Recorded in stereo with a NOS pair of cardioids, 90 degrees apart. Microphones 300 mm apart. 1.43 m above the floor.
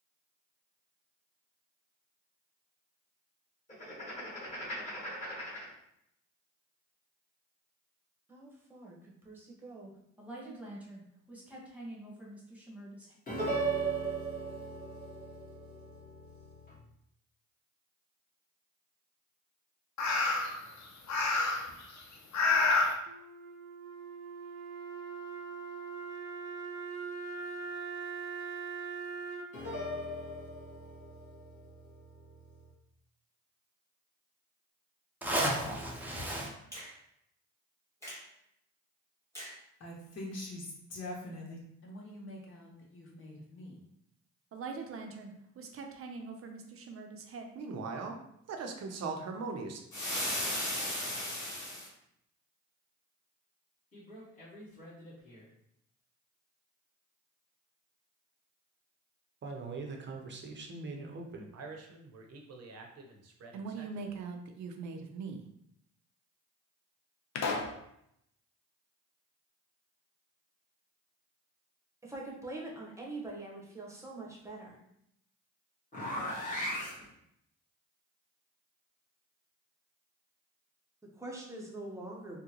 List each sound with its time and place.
3.7 s writing: 25° left, 1.9 m
8.3 s a woman speaking: 5° right, 1.1 m
10.2 s a woman speaking: 5° right, 1.3 m
13.3 s a piano: 30° left, 1.6 m
20.0 s a bird: 70° left, 0.7 m
23.1 s a flute: 60° right, 0.6 m
29.5 s a piano: 50° left, 1.8 m
35.2 s a zipper: 5° right, 0.7 m
36.7 s a finger snap: 10° left, 1.6 m
39.8 s a woman speaking: 60° left, 1.2 m
41.8 s a woman speaking: 45° left, 1.0 m
44.5 s a woman speaking: 45° right, 0.6 m
47.5 s a man speaking: 55° right, 0.7 m
49.9 s frying: 65° left, 1.7 m
53.9 s a man speaking: 25° left, 1.6 m
59.4 s a man speaking: 35° right, 0.7 m
61.5 s a man speaking: 55° right, 0.8 m
63.5 s a woman speaking: 70° right, 0.6 m
67.3 s a pop: 60° left, 0.6 m
72.0 s a woman speaking: 10° right, 1.0 m
75.9 s a zipper: 25° left, 1.7 m
81.0 s a woman speaking: 10° right, 0.8 m